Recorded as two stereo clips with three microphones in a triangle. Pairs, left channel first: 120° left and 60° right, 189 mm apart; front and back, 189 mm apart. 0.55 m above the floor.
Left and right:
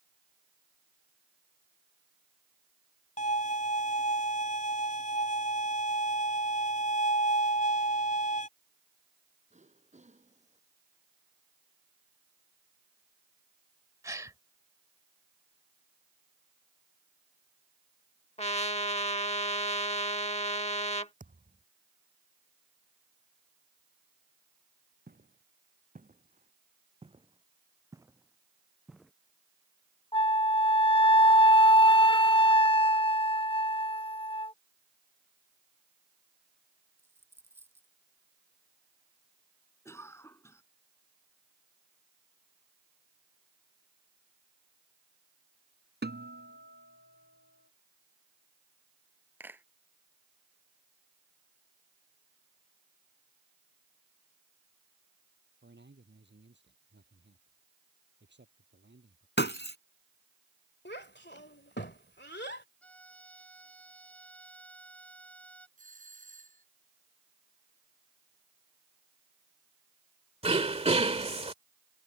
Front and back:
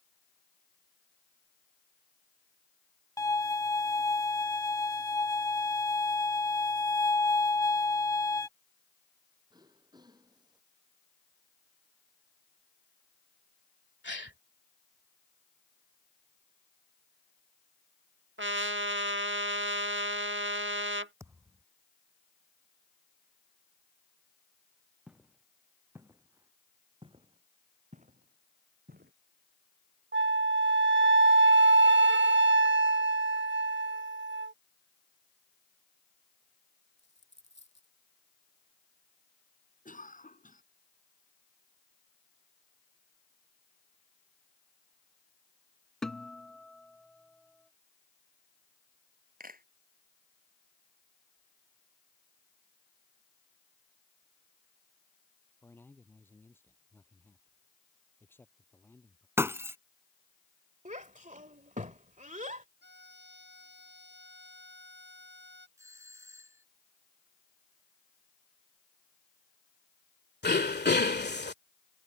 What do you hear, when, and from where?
3.2 s a violin: 75° left
9.5 s throat clearing: 110° right
14.0 s a gasp: 15° left
18.4 s a trumpet: straight behind
21.2 s a thud: 105° right
25.1 s footsteps: 95° right; by 29.1 s 150° right
30.1 s a flute: 175° right
37.0 s a dropped coin: 20° left
39.9 s a cough: 45° left
46.0 s a guitar: 85° right
49.4 s a clap: 140° right
55.6 s a man speaking: 80° right
59.4 s breaking glass: 100° left
60.9 s a child speaking: 135° left
62.8 s a violin: 155° right
65.8 s a doorbell: 105° right
70.4 s throat clearing: 10° right